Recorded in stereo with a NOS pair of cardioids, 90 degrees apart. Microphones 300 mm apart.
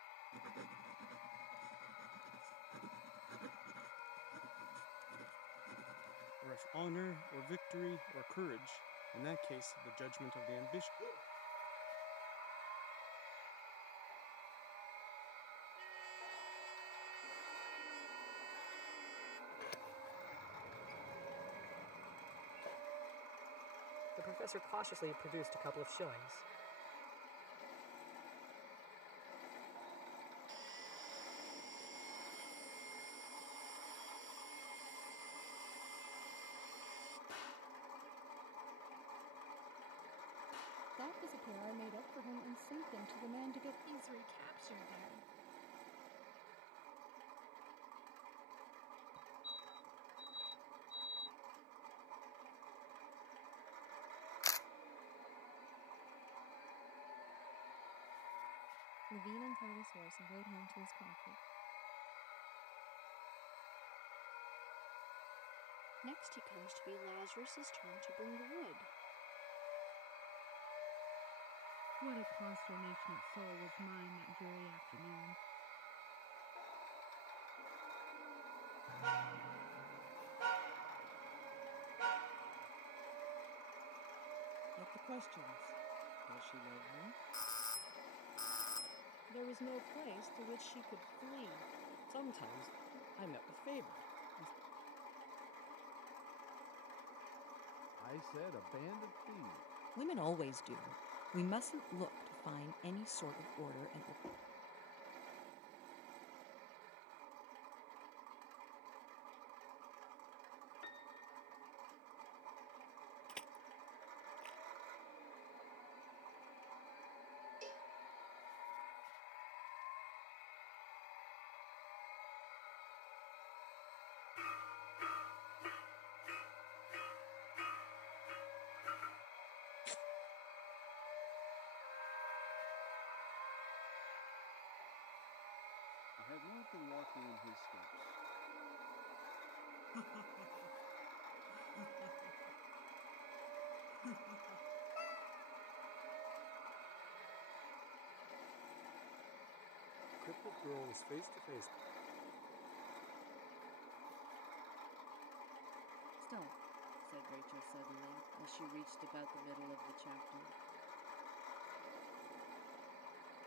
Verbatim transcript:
or if honor, or victory, or courage, in that case, the judgment of the ambition. The professor cautiously produced a couple of shillings. That was a pair I made up for him and sent them to the man to get these recaptured there. Levine untied his horse and rode home to his coffee. Next it comes to be Lazarus's turn to bring the wood. What a consternation of soul was mine that very afternoon. But the questions. Does she love me? There was no place to which she could flee. Sometimes I met with favor. I said a band of thieves. Women always do. We mustn't look to find any sort of order and order. I have not been walking in his steps. Crippled girl was face to face. Stop, said Rachel suddenly, as she reached about the middle of the chapter.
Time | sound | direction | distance
0.3 | writing | 60° right | ?
6.4 | a man speaking | 40° left | ?
11.0 | a shout | 30° left | ?
15.8 | a trumpet | 50° right | ?
19.5 | a sliding door | 35° left | ?
24.2 | a man speaking | 10° right | ?
30.5 | sawing | 40° right | ?
37.3 | a gunshot | 55° left | ?
41.0 | a woman speaking | 20° right | ?
43.9 | a woman speaking | 45° right | ?
49.2 | a fire alarm | 5° right | ?
54.4 | a camera shutter | 10° left | ?
59.1 | a woman speaking | 15° left | ?
66.0 | a woman speaking | 25° right | ?
72.0 | a woman speaking | 45° right | ?
78.9 | a car horn | 60° right | ?
84.8 | a woman speaking | 20° right | ?
87.3 | a doorbell | 15° left | ?
89.3 | a woman speaking | 20° left | ?
92.1 | a man speaking | 25° left | ?
98.0 | a man speaking | 60° left | ?
100.0 | a woman speaking | 20° left | ?
104.2 | knocking | straight ahead | ?
110.8 | a piano | 65° left | ?
113.3 | crushing | 5° left | ?
117.6 | a cowbell | 25° right | ?
124.4 | hammering | 55° left | ?
129.8 | tearing paper | 35° left | ?
131.8 | a trumpet | 35° left | ?
136.2 | a man speaking | 65° left | ?
139.9 | laughter | 60° left | ?
144.9 | a cat meowing | 60° left | ?
150.2 | a woman speaking | 5° left | ?
156.2 | a woman speaking | 30° right | ?